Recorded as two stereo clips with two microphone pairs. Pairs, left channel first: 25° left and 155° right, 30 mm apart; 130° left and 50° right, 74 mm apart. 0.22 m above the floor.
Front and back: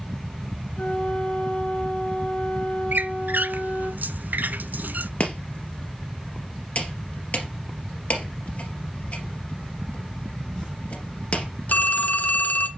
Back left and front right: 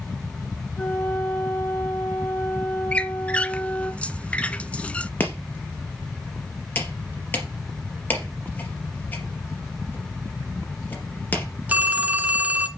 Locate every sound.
0.8 s a flute: 65° left, 2.5 m
2.9 s a squeak: 150° right, 0.6 m
5.2 s chopping: 70° left, 3 m
11.7 s a phone ringing: 15° left, 1.9 m